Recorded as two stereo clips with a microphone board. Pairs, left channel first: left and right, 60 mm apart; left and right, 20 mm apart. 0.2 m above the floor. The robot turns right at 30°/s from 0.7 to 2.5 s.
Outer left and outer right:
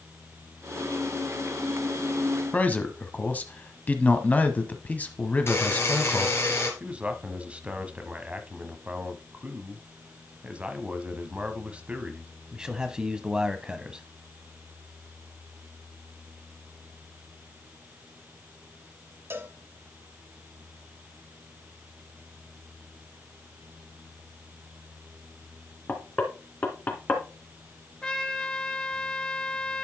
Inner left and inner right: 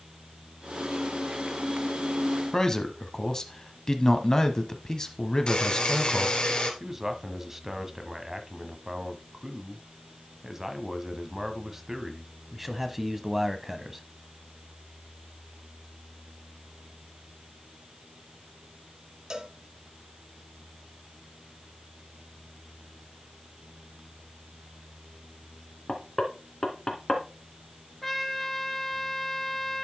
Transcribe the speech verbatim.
Fraser, of course, did not know that the peaceful river they spoke of. He was often as astonished at my acumen and found clue as I was at his marvelous theory. We shall have to use the wire cutters.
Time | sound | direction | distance
2.5 | a man speaking | 25° left (ahead or behind) | 1.1 m
5.5 | a buzzer | 50° left (ahead or behind) | 3.5 m
6.8 | a man speaking | 20° right (ahead or behind) | 1.0 m
12.5 | a man speaking | 15° right (ahead or behind) | 1.0 m
19.3 | a cowbell | 40° right (ahead or behind) | 0.8 m
25.9 | knocking | 35° left (ahead or behind) | 2 m
28.0 | a trumpet | 15° left (ahead or behind) | 1.3 m